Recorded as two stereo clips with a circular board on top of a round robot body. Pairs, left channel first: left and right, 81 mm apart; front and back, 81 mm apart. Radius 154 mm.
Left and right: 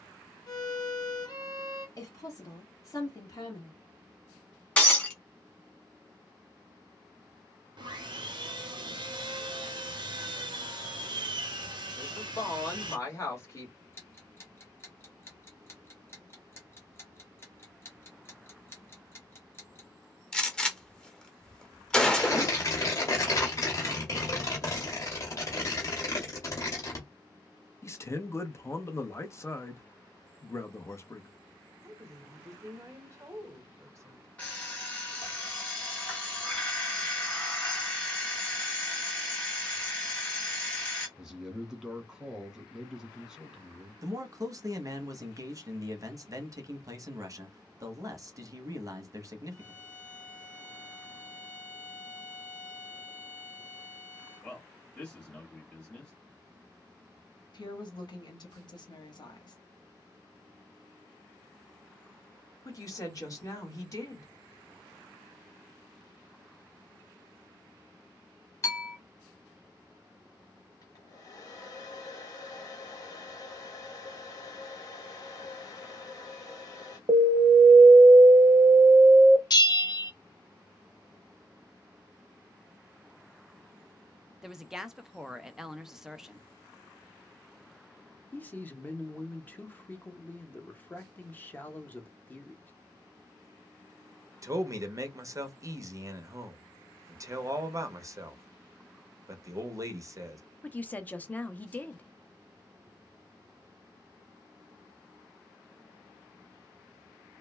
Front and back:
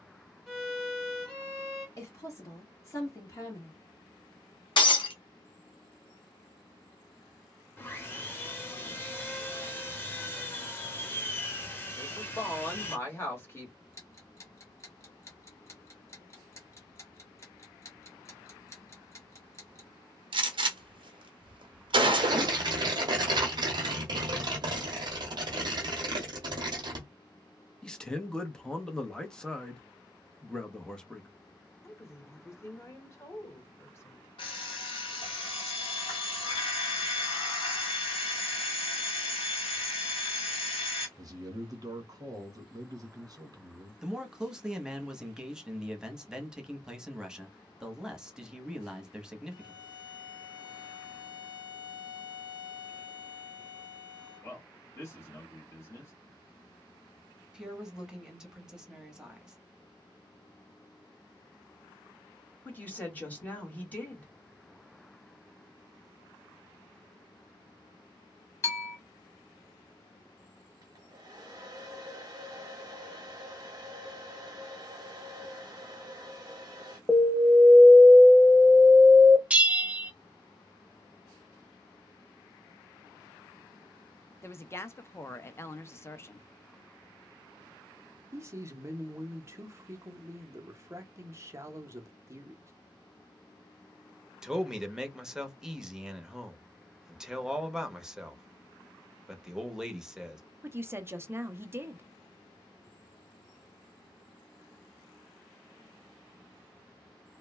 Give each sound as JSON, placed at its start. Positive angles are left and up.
{"t": 0.5, "sound": "a violin", "azimuth_deg": 85, "distance_m": 1.3}
{"t": 2.0, "sound": "a woman speaking", "azimuth_deg": 45, "distance_m": 1.1}
{"t": 4.8, "sound": "breaking glass", "azimuth_deg": 15, "distance_m": 1.4}
{"t": 7.8, "sound": "sawing", "azimuth_deg": -65, "distance_m": 0.8}
{"t": 12.0, "sound": "a woman speaking", "azimuth_deg": 50, "distance_m": 1.5}
{"t": 13.8, "sound": "ticking", "azimuth_deg": 40, "distance_m": 1.2}
{"t": 20.3, "sound": "a gunshot", "azimuth_deg": 170, "distance_m": 0.7}
{"t": 22.2, "sound": "tearing paper", "azimuth_deg": 145, "distance_m": 0.5}
{"t": 27.8, "sound": "a man speaking", "azimuth_deg": 75, "distance_m": 0.8}
{"t": 31.8, "sound": "a woman speaking", "azimuth_deg": -45, "distance_m": 1.2}
{"t": 34.4, "sound": "an alarm clock", "azimuth_deg": 15, "distance_m": 0.8}
{"t": 41.2, "sound": "a man speaking", "azimuth_deg": -170, "distance_m": 1.2}
{"t": 44.0, "sound": "a man speaking", "azimuth_deg": -100, "distance_m": 1.0}
{"t": 49.5, "sound": "a violin", "azimuth_deg": 15, "distance_m": 1.5}
{"t": 54.4, "sound": "a man speaking", "azimuth_deg": 25, "distance_m": 1.4}
{"t": 57.5, "sound": "a woman speaking", "azimuth_deg": 100, "distance_m": 1.1}
{"t": 62.6, "sound": "a woman speaking", "azimuth_deg": 65, "distance_m": 1.6}
{"t": 68.6, "sound": "a bell", "azimuth_deg": 45, "distance_m": 1.5}
{"t": 70.8, "sound": "a hair dryer", "azimuth_deg": 135, "distance_m": 0.8}
{"t": 77.1, "sound": "an alarm", "azimuth_deg": -95, "distance_m": 0.8}
{"t": 79.5, "sound": "a bell", "azimuth_deg": 110, "distance_m": 0.7}
{"t": 84.4, "sound": "a woman speaking", "azimuth_deg": -10, "distance_m": 0.6}
{"t": 88.3, "sound": "a man speaking", "azimuth_deg": 145, "distance_m": 0.8}
{"t": 94.4, "sound": "a man speaking", "azimuth_deg": -100, "distance_m": 0.8}
{"t": 100.6, "sound": "a woman speaking", "azimuth_deg": 145, "distance_m": 0.6}